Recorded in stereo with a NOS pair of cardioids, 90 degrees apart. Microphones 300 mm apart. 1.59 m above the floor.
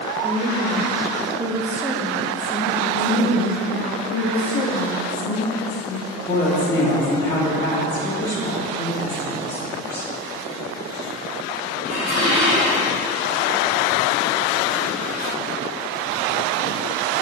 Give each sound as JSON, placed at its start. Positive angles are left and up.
{"t": 0.2, "sound": "a woman speaking", "azimuth_deg": -45, "distance_m": 1.2}
{"t": 2.9, "sound": "a woman speaking", "azimuth_deg": 70, "distance_m": 0.9}
{"t": 6.3, "sound": "a woman speaking", "azimuth_deg": 35, "distance_m": 1.7}
{"t": 11.8, "sound": "dishes clattering", "azimuth_deg": 65, "distance_m": 1.9}